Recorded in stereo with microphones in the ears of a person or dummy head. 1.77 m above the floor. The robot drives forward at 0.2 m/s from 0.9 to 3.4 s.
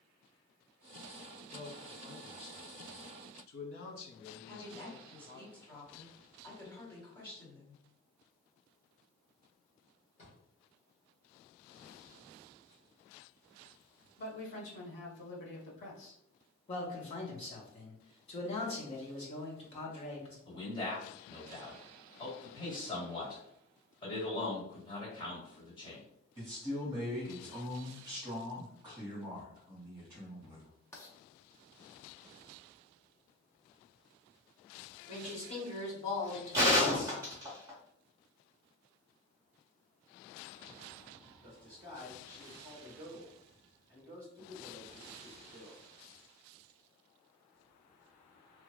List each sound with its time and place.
1.5 s a man speaking: 65° left (ahead or behind), 1.2 m; by 5.5 s 80° left, 1.1 m
4.5 s a woman speaking: 25° left (ahead or behind), 1.5 m
10.2 s a drawer: 40° left (ahead or behind), 1.3 m
14.2 s a man speaking: 55° left (ahead or behind), 1.1 m
16.7 s a man speaking: 35° left (ahead or behind), 0.8 m
20.4 s a man speaking: 30° left (ahead or behind), 1.7 m
26.4 s a man speaking: 25° right (ahead or behind), 1.1 m
30.9 s writing: 20° left (ahead or behind), 0.7 m
35.1 s a woman speaking: 40° left (ahead or behind), 1.2 m
36.5 s a gunshot: 15° right (ahead or behind), 1.1 m
41.4 s a man speaking: 15° right (ahead or behind), 1.0 m